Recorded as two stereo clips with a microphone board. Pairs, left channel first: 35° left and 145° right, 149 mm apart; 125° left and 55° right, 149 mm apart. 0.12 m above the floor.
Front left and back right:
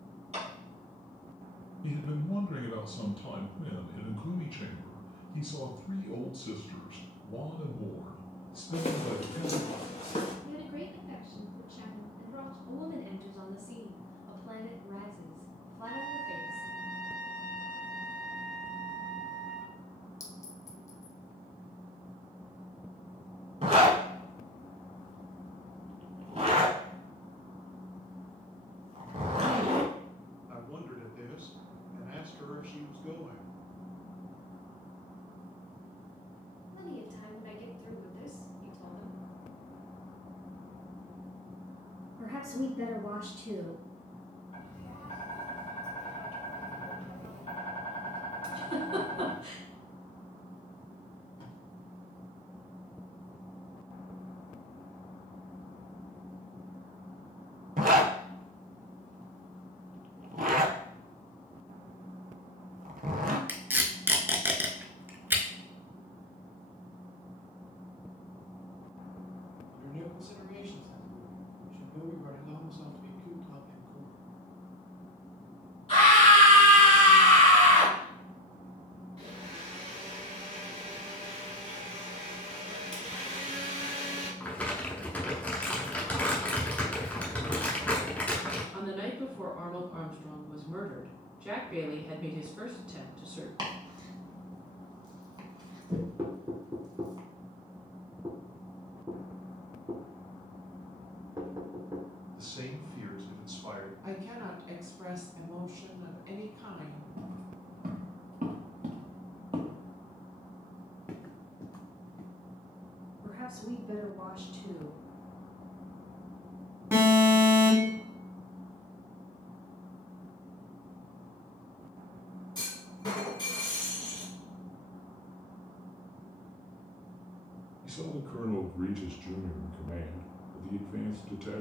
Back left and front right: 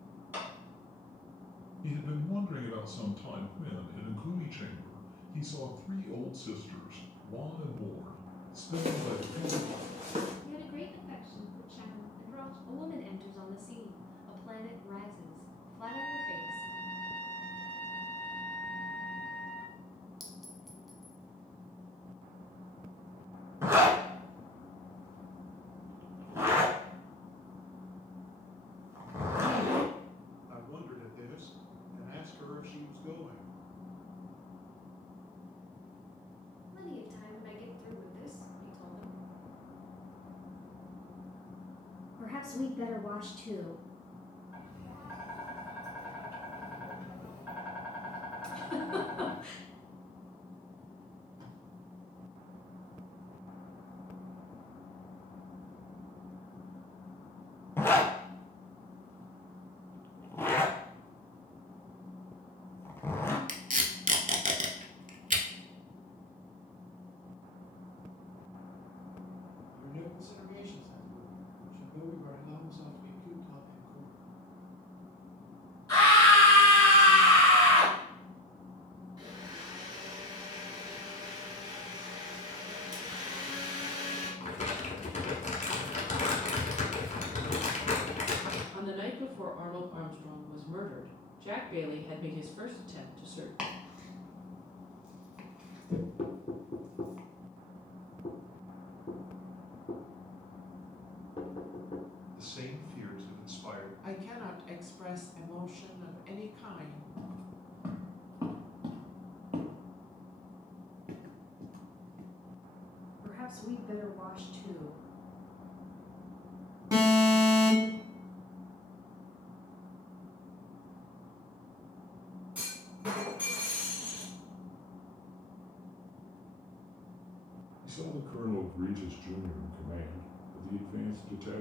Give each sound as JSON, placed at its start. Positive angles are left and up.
{"t": 0.3, "sound": "a clap", "azimuth_deg": -130, "distance_m": 2.0}
{"t": 1.8, "sound": "a man speaking", "azimuth_deg": 70, "distance_m": 1.6}
{"t": 8.7, "sound": "footsteps", "azimuth_deg": -10, "distance_m": 0.9}
{"t": 10.4, "sound": "a woman speaking", "azimuth_deg": -155, "distance_m": 2.0}
{"t": 12.7, "sound": "a woman speaking", "azimuth_deg": -150, "distance_m": 1.7}
{"t": 15.9, "sound": "a trumpet", "azimuth_deg": 40, "distance_m": 0.7}
{"t": 20.2, "sound": "a clink", "azimuth_deg": 30, "distance_m": 0.6}
{"t": 23.6, "sound": "a zipper", "azimuth_deg": -125, "distance_m": 0.9}
{"t": 30.5, "sound": "a man speaking", "azimuth_deg": -85, "distance_m": 1.1}
{"t": 36.7, "sound": "a woman speaking", "azimuth_deg": 35, "distance_m": 2.0}
{"t": 42.2, "sound": "a woman speaking", "azimuth_deg": -150, "distance_m": 1.6}
{"t": 44.5, "sound": "tapping", "azimuth_deg": 10, "distance_m": 1.7}
{"t": 48.4, "sound": "a giggle", "azimuth_deg": -155, "distance_m": 1.0}
{"t": 51.4, "sound": "tape being pulled", "azimuth_deg": -5, "distance_m": 1.7}
{"t": 57.8, "sound": "a zipper", "azimuth_deg": -160, "distance_m": 0.6}
{"t": 63.5, "sound": "tape being pulled", "azimuth_deg": -70, "distance_m": 0.6}
{"t": 69.7, "sound": "a man speaking", "azimuth_deg": 125, "distance_m": 1.7}
{"t": 75.9, "sound": "a scream", "azimuth_deg": 65, "distance_m": 1.8}
{"t": 79.2, "sound": "a blender", "azimuth_deg": -115, "distance_m": 1.1}
{"t": 84.4, "sound": "crumpling", "azimuth_deg": 110, "distance_m": 1.1}
{"t": 88.7, "sound": "a woman speaking", "azimuth_deg": -65, "distance_m": 1.5}
{"t": 93.6, "sound": "chopping", "azimuth_deg": -135, "distance_m": 1.1}
{"t": 96.2, "sound": "knocking", "azimuth_deg": 160, "distance_m": 1.4}
{"t": 102.3, "sound": "a man speaking", "azimuth_deg": -135, "distance_m": 1.2}
{"t": 104.0, "sound": "a woman speaking", "azimuth_deg": -145, "distance_m": 1.1}
{"t": 107.2, "sound": "footsteps", "azimuth_deg": -140, "distance_m": 1.6}
{"t": 113.2, "sound": "a woman speaking", "azimuth_deg": -130, "distance_m": 1.9}
{"t": 116.9, "sound": "an alarm", "azimuth_deg": -90, "distance_m": 1.3}
{"t": 122.5, "sound": "a clunk", "azimuth_deg": 15, "distance_m": 1.7}
{"t": 127.8, "sound": "a man speaking", "azimuth_deg": -65, "distance_m": 1.3}